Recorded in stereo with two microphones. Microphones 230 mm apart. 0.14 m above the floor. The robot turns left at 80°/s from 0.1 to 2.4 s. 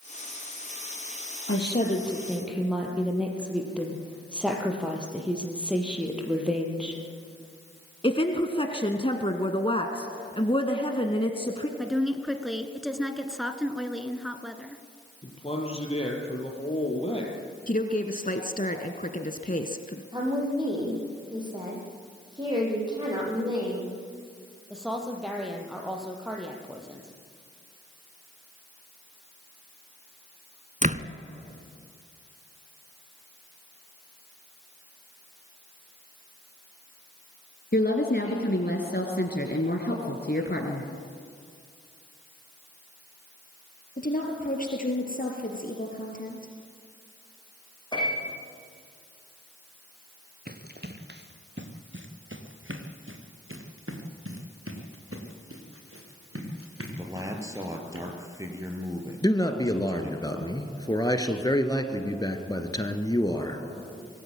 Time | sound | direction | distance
1.5 | a woman speaking | 70° left | 4 m
8.0 | a woman speaking | 25° left (ahead or behind) | 1.3 m
11.8 | a woman speaking | centre (ahead or behind) | 1.6 m
15.2 | a man speaking | 25° left (ahead or behind) | 4.5 m
17.7 | a woman speaking | 40° left (ahead or behind) | 1.5 m
20.1 | a woman speaking | 20° right (ahead or behind) | 7.5 m
24.7 | a woman speaking | 5° right (ahead or behind) | 4 m
30.8 | a door slam | 35° right (ahead or behind) | 1.2 m
37.7 | a woman speaking | 45° left (ahead or behind) | 2 m
44.0 | a woman speaking | 40° left (ahead or behind) | 3 m
47.9 | a piano | 20° left (ahead or behind) | 7.5 m
50.5 | running footsteps | 45° right (ahead or behind) | 2 m
57.0 | a man speaking | 15° right (ahead or behind) | 3.5 m
59.2 | a man speaking | 20° left (ahead or behind) | 2.0 m